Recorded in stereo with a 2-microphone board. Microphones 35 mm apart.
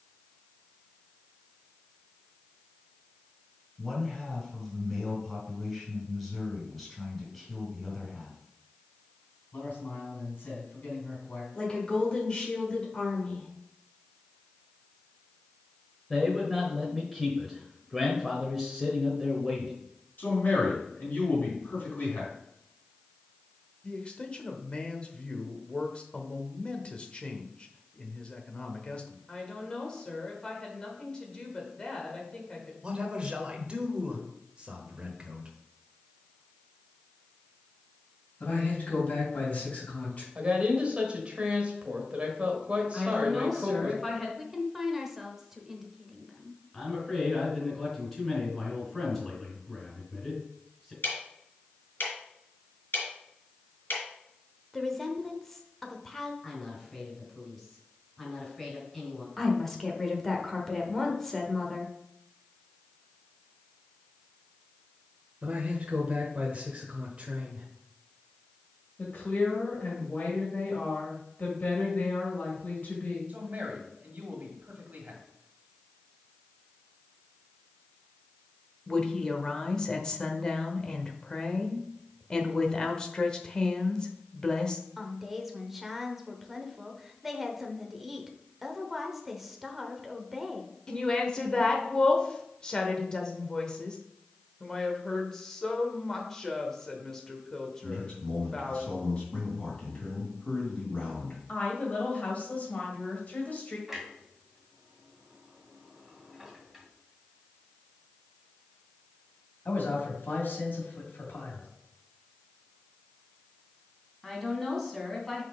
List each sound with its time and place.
3.8 s a man speaking: 5° left (ahead or behind), 3.5 m
9.5 s a man speaking: 55° left (ahead or behind), 3.5 m
11.6 s a woman speaking: 25° left (ahead or behind), 1.4 m
16.1 s a man speaking: centre (ahead or behind), 1.1 m
20.2 s a man speaking: 60° left (ahead or behind), 3.5 m
23.8 s a man speaking: 35° left (ahead or behind), 0.9 m
29.3 s a woman speaking: 25° left (ahead or behind), 1.6 m
32.8 s a man speaking: 30° right (ahead or behind), 1.1 m
38.4 s a man speaking: 40° left (ahead or behind), 3 m
40.4 s a woman speaking: 35° right (ahead or behind), 1.6 m
42.9 s a woman speaking: 5° left (ahead or behind), 3.5 m
44.4 s a woman speaking: 10° right (ahead or behind), 1.0 m
46.7 s a man speaking: 10° left (ahead or behind), 3.5 m
51.0 s ticking: 65° left (ahead or behind), 3.5 m
54.7 s a woman speaking: 10° left (ahead or behind), 0.9 m
56.4 s a woman speaking: 10° left (ahead or behind), 3.5 m
59.4 s a woman speaking: 10° left (ahead or behind), 1.1 m
65.4 s a man speaking: 35° right (ahead or behind), 1.0 m
69.0 s a woman speaking: 50° left (ahead or behind), 1.9 m
73.3 s a man speaking: 50° right (ahead or behind), 1.9 m
78.9 s a woman speaking: 25° left (ahead or behind), 0.9 m
85.0 s a woman speaking: 5° right (ahead or behind), 0.9 m
90.9 s a woman speaking: 25° left (ahead or behind), 0.9 m
94.6 s a woman speaking: 15° left (ahead or behind), 1.0 m
97.8 s a man speaking: 30° left (ahead or behind), 3 m
101.5 s a woman speaking: 45° left (ahead or behind), 1.9 m
103.9 s a clunk: 5° right (ahead or behind), 2 m
109.7 s a man speaking: 65° left (ahead or behind), 2 m
114.2 s a woman speaking: 10° left (ahead or behind), 2.5 m